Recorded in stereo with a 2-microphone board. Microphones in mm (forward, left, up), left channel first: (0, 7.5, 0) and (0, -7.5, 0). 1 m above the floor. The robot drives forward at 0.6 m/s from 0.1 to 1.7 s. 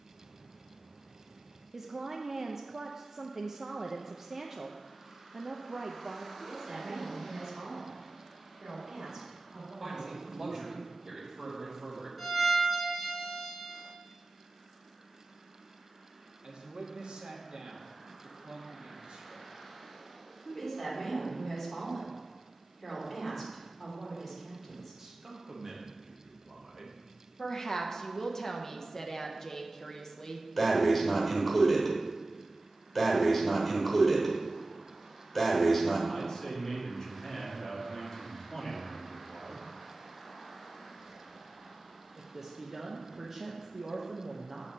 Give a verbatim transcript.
His clawing hands clutched something solid and substantial. Enough bright bark. Yes, that animal has fallen. Harold asked, a while Finding it was luxury, carried further and further. As the witness sat down, the club began to sway. Who is that man who has fallen? Harold asked of one of his captains. Stop a minute, he replied. Perhaps you will tell me, said Aunt Jane curiously. Batteries not included. Batteries not included. Batteries not... I'd say made in Japan about nineteen twenty, he replied. If this be done, perchance the orphan will not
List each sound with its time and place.
1.7 s a woman speaking: 20° right (ahead or behind), 0.5 m
6.4 s a woman speaking: 55° right (ahead or behind), 2.5 m
9.8 s a man speaking: 40° right (ahead or behind), 1.7 m
12.2 s a violin: 5° right (ahead or behind), 2.5 m
16.4 s a man speaking: 80° right, 1.3 m
20.4 s a woman speaking: 5° left (ahead or behind), 3 m
25.0 s a man speaking: 30° right (ahead or behind), 1.4 m
27.4 s a woman speaking: 30° left (ahead or behind), 0.9 m
30.6 s breathing: 5° left (ahead or behind), 1.4 m
36.1 s a man speaking: 35° left (ahead or behind), 2.5 m
42.2 s a man speaking: 15° right (ahead or behind), 0.8 m